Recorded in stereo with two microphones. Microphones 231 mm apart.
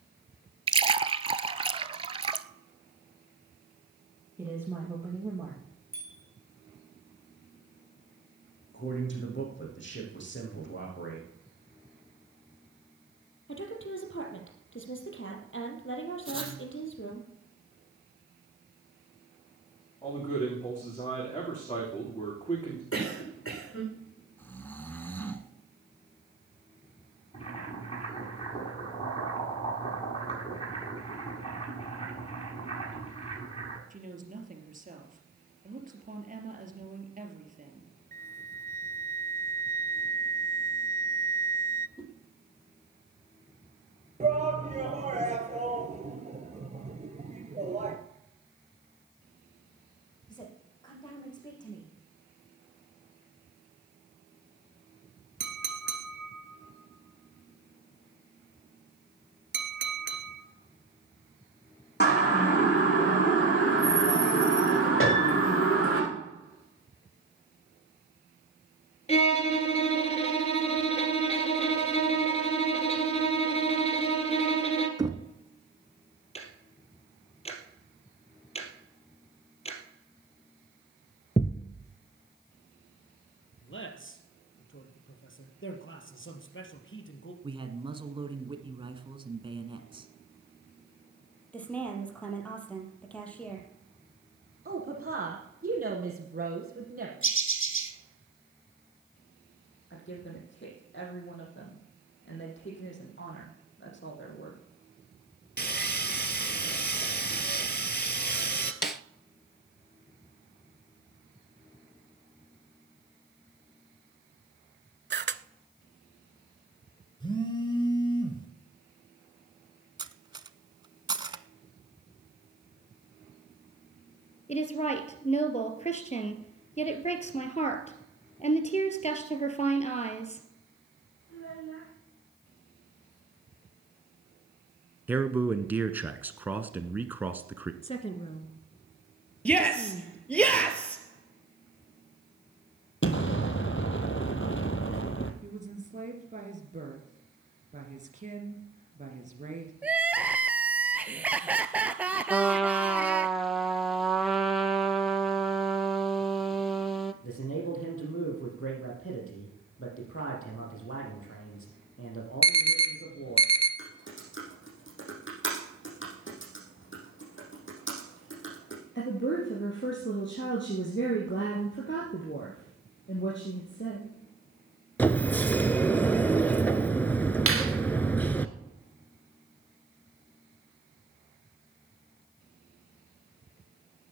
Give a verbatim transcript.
It is my opening remark. According to the booklet, the ship was simple to operate. I took him to his apartment, dismissed the cat, and, letting ourselves into his room... All the good impulses I had ever stifled were quickened... She knows nothing herself, and looks upon Emma as knowing everything. He said, come down and speak to me. Their class has some special heat and gold. We had muzzle-loading Whitney rifles and bayonets. This man was Clement Austin, the cashier. Oh, Papa, you know Miss Rose would never... I'd give them a kick, every one of them, and they'd take it as an honor. That's all they're worth. It is right, noble, Christian, yet it breaks my heart, and the tears gush to her fine eyes. Caribou and deer tracks crossed and recrossed the creek. Second room. Yes! Yes! He was enslaved by his birth, by his kin, by his race. This enabled him to move with great rapidity, but deprived him of his wagon trains and of all the munitions of war. At the birth of her first little child, she was very glad and forgot the dwarf and what she had said.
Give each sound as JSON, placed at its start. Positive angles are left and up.
{"t": 0.7, "sound": "a splash", "side_deg": -25, "distance_m": 0.6}
{"t": 4.4, "sound": "a woman speaking", "side_deg": -10, "distance_m": 4.5}
{"t": 5.9, "sound": "a bicycle bell", "side_deg": 65, "distance_m": 7.5}
{"t": 8.7, "sound": "a man speaking", "side_deg": 55, "distance_m": 5.5}
{"t": 13.5, "sound": "a woman speaking", "side_deg": 60, "distance_m": 3.5}
{"t": 16.2, "sound": "writing", "side_deg": 0, "distance_m": 5.5}
{"t": 20.0, "sound": "a man speaking", "side_deg": 20, "distance_m": 7.5}
{"t": 22.9, "sound": "a cough", "side_deg": 70, "distance_m": 8.0}
{"t": 24.4, "sound": "snoring", "side_deg": 10, "distance_m": 1.2}
{"t": 27.3, "sound": "boiling", "side_deg": 25, "distance_m": 8.0}
{"t": 33.9, "sound": "a woman speaking", "side_deg": -35, "distance_m": 3.5}
{"t": 38.1, "sound": "a flute", "side_deg": -40, "distance_m": 0.7}
{"t": 42.0, "sound": "a whoosh", "side_deg": 20, "distance_m": 4.0}
{"t": 44.2, "sound": "a shout", "side_deg": -30, "distance_m": 2.0}
{"t": 50.3, "sound": "a woman speaking", "side_deg": 20, "distance_m": 6.5}
{"t": 55.4, "sound": "a clink", "side_deg": -50, "distance_m": 1.9}
{"t": 62.0, "sound": "a siren", "side_deg": 45, "distance_m": 6.5}
{"t": 65.0, "sound": "a piano", "side_deg": 65, "distance_m": 8.0}
{"t": 69.1, "sound": "a violin", "side_deg": 25, "distance_m": 2.0}
{"t": 75.0, "sound": "knocking", "side_deg": -15, "distance_m": 0.8}
{"t": 76.3, "sound": "ticking", "side_deg": 25, "distance_m": 2.5}
{"t": 81.4, "sound": "a thud", "side_deg": 30, "distance_m": 0.8}
{"t": 83.6, "sound": "a man speaking", "side_deg": 60, "distance_m": 2.5}
{"t": 87.4, "sound": "a man speaking", "side_deg": -20, "distance_m": 1.5}
{"t": 91.5, "sound": "a woman speaking", "side_deg": 5, "distance_m": 3.5}
{"t": 94.7, "sound": "a woman speaking", "side_deg": -35, "distance_m": 5.0}
{"t": 97.2, "sound": "a bird", "side_deg": 60, "distance_m": 2.0}
{"t": 99.9, "sound": "a woman speaking", "side_deg": 55, "distance_m": 6.0}
{"t": 105.6, "sound": "sawing", "side_deg": 45, "distance_m": 1.1}
{"t": 108.8, "sound": "a snare drum", "side_deg": 45, "distance_m": 0.6}
{"t": 115.1, "sound": "a camera shutter", "side_deg": -50, "distance_m": 0.6}
{"t": 117.2, "sound": "a phone buzzing", "side_deg": 20, "distance_m": 2.5}
{"t": 120.0, "sound": "cutlery clinking", "side_deg": -20, "distance_m": 0.6}
{"t": 124.5, "sound": "a woman speaking", "side_deg": 30, "distance_m": 2.0}
{"t": 131.3, "sound": "a child speaking", "side_deg": 80, "distance_m": 6.0}
{"t": 135.1, "sound": "a man speaking", "side_deg": -10, "distance_m": 1.2}
{"t": 137.8, "sound": "a woman speaking", "side_deg": 25, "distance_m": 1.4}
{"t": 139.4, "sound": "a shout", "side_deg": 5, "distance_m": 2.5}
{"t": 143.0, "sound": "an explosion", "side_deg": 60, "distance_m": 1.4}
{"t": 145.4, "sound": "a woman speaking", "side_deg": -35, "distance_m": 2.5}
{"t": 149.8, "sound": "crying", "side_deg": -5, "distance_m": 0.6}
{"t": 152.3, "sound": "a trumpet", "side_deg": 0, "distance_m": 0.9}
{"t": 157.2, "sound": "a man speaking", "side_deg": 70, "distance_m": 4.5}
{"t": 162.4, "sound": "an alarm", "side_deg": 25, "distance_m": 1.5}
{"t": 163.8, "sound": "typing on a keyboard", "side_deg": 55, "distance_m": 4.5}
{"t": 168.9, "sound": "a woman speaking", "side_deg": 55, "distance_m": 3.0}
{"t": 175.0, "sound": "a sliding door", "side_deg": 10, "distance_m": 0.7}
{"t": 177.5, "sound": "a clap", "side_deg": -70, "distance_m": 3.5}